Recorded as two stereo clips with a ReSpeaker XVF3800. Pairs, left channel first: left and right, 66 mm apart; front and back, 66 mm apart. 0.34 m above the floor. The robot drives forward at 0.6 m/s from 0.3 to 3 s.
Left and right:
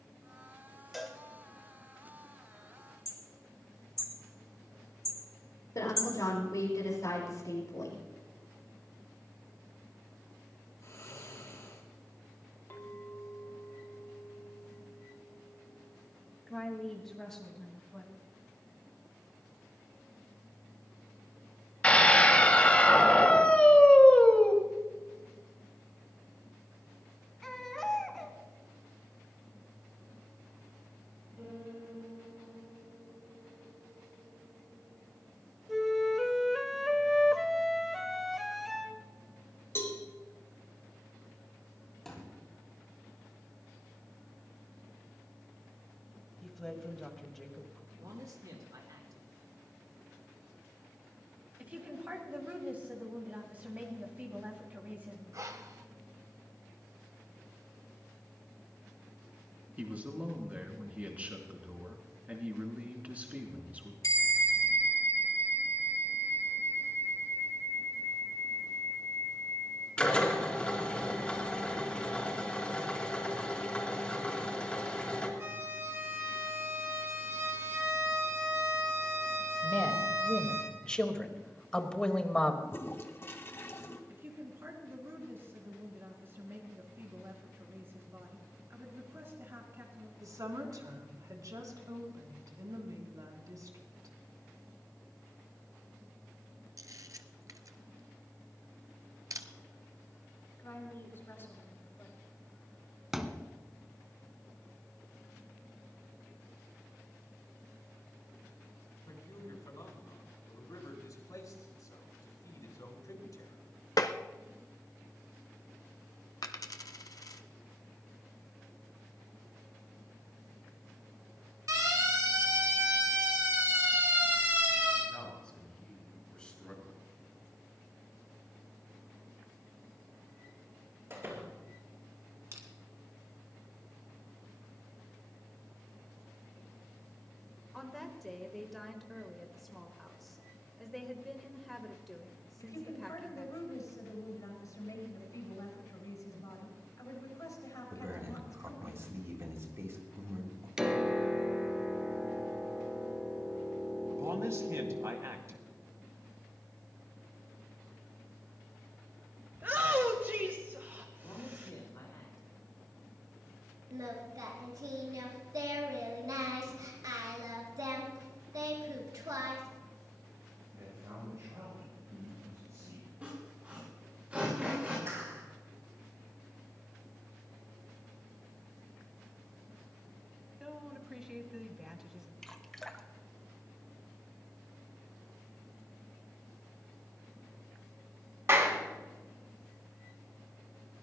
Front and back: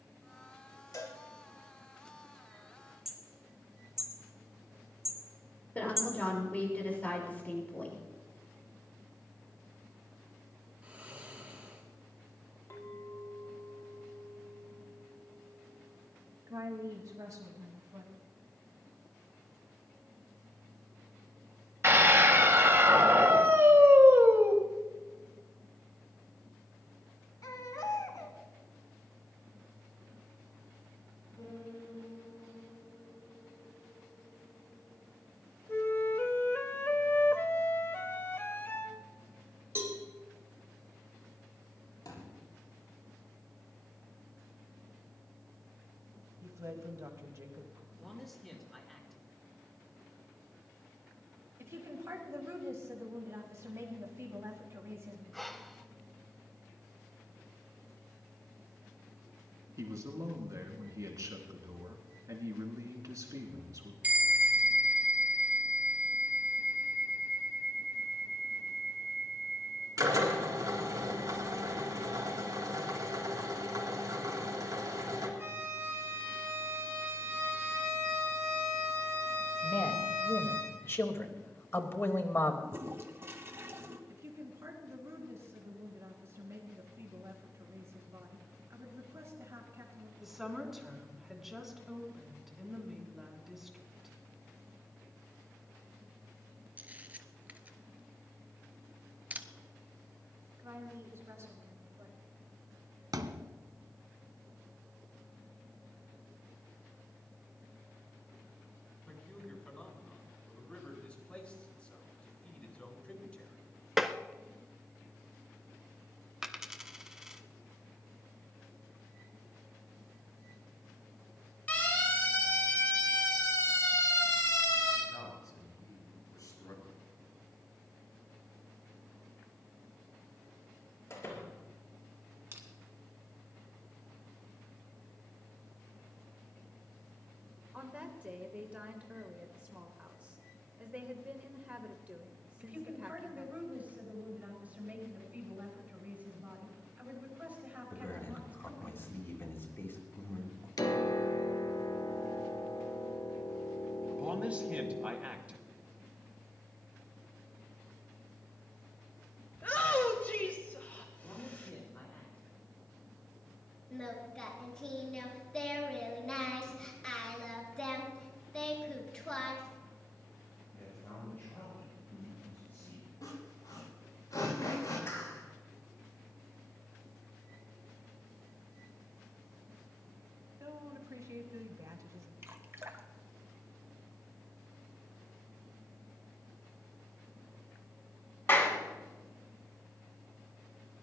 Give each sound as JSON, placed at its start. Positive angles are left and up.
{"t": 0.9, "sound": "a cowbell", "azimuth_deg": -5, "distance_m": 3.0}
{"t": 3.0, "sound": "hammering", "azimuth_deg": 100, "distance_m": 3.0}
{"t": 5.8, "sound": "a woman speaking", "azimuth_deg": 65, "distance_m": 6.0}
{"t": 10.8, "sound": "snoring", "azimuth_deg": 115, "distance_m": 2.5}
{"t": 12.7, "sound": "a clink", "azimuth_deg": 40, "distance_m": 1.7}
{"t": 16.5, "sound": "a woman speaking", "azimuth_deg": 170, "distance_m": 2.0}
{"t": 21.8, "sound": "a scream", "azimuth_deg": 150, "distance_m": 1.9}
{"t": 27.4, "sound": "a baby crying", "azimuth_deg": 5, "distance_m": 1.7}
{"t": 31.4, "sound": "a piano", "azimuth_deg": -30, "distance_m": 8.0}
{"t": 35.7, "sound": "a flute", "azimuth_deg": -5, "distance_m": 1.0}
{"t": 39.8, "sound": "a cowbell", "azimuth_deg": 130, "distance_m": 3.5}
{"t": 42.0, "sound": "a thud", "azimuth_deg": 5, "distance_m": 5.5}
{"t": 46.4, "sound": "a woman speaking", "azimuth_deg": 175, "distance_m": 1.8}
{"t": 47.9, "sound": "a man speaking", "azimuth_deg": -85, "distance_m": 4.0}
{"t": 51.6, "sound": "a woman speaking", "azimuth_deg": -145, "distance_m": 2.0}
{"t": 55.3, "sound": "breathing", "azimuth_deg": -85, "distance_m": 1.0}
{"t": 59.8, "sound": "a man speaking", "azimuth_deg": -155, "distance_m": 3.0}
{"t": 64.0, "sound": "a bell", "azimuth_deg": 115, "distance_m": 4.5}
{"t": 70.0, "sound": "a drill", "azimuth_deg": 160, "distance_m": 3.5}
{"t": 75.4, "sound": "a violin", "azimuth_deg": -130, "distance_m": 8.5}
{"t": 79.6, "sound": "a man speaking", "azimuth_deg": 20, "distance_m": 1.6}
{"t": 82.6, "sound": "a toilet flushing", "azimuth_deg": 135, "distance_m": 1.3}
{"t": 84.1, "sound": "a woman speaking", "azimuth_deg": -140, "distance_m": 3.5}
{"t": 90.2, "sound": "a woman speaking", "azimuth_deg": -95, "distance_m": 3.0}
{"t": 96.8, "sound": "a camera shutter", "azimuth_deg": -115, "distance_m": 0.9}
{"t": 100.6, "sound": "a woman speaking", "azimuth_deg": 140, "distance_m": 4.5}
{"t": 103.1, "sound": "a thud", "azimuth_deg": -175, "distance_m": 1.0}
{"t": 109.1, "sound": "a man speaking", "azimuth_deg": 70, "distance_m": 4.5}
{"t": 114.0, "sound": "tapping", "azimuth_deg": 95, "distance_m": 0.9}
{"t": 116.4, "sound": "a dropped coin", "azimuth_deg": 100, "distance_m": 1.0}
{"t": 121.7, "sound": "a siren", "azimuth_deg": -65, "distance_m": 7.5}
{"t": 125.1, "sound": "a man speaking", "azimuth_deg": 15, "distance_m": 5.5}
{"t": 131.1, "sound": "a door slam", "azimuth_deg": -40, "distance_m": 5.0}
{"t": 132.5, "sound": "crushing", "azimuth_deg": -130, "distance_m": 2.5}
{"t": 137.7, "sound": "a woman speaking", "azimuth_deg": 180, "distance_m": 1.2}
{"t": 142.6, "sound": "a woman speaking", "azimuth_deg": 115, "distance_m": 6.5}
{"t": 147.9, "sound": "a man speaking", "azimuth_deg": -50, "distance_m": 3.5}
{"t": 150.8, "sound": "a piano", "azimuth_deg": -10, "distance_m": 1.4}
{"t": 154.1, "sound": "a man speaking", "azimuth_deg": -115, "distance_m": 2.0}
{"t": 159.5, "sound": "a shout", "azimuth_deg": -50, "distance_m": 1.4}
{"t": 161.1, "sound": "a man speaking", "azimuth_deg": 60, "distance_m": 4.0}
{"t": 163.9, "sound": "singing", "azimuth_deg": -75, "distance_m": 4.0}
{"t": 170.7, "sound": "a man speaking", "azimuth_deg": -60, "distance_m": 7.0}
{"t": 173.2, "sound": "sawing", "azimuth_deg": -20, "distance_m": 8.0}
{"t": 175.1, "sound": "a clap", "azimuth_deg": -45, "distance_m": 5.5}
{"t": 180.6, "sound": "a woman speaking", "azimuth_deg": -170, "distance_m": 2.0}
{"t": 182.4, "sound": "dripping", "azimuth_deg": 170, "distance_m": 1.3}
{"t": 188.5, "sound": "a clap", "azimuth_deg": -50, "distance_m": 3.0}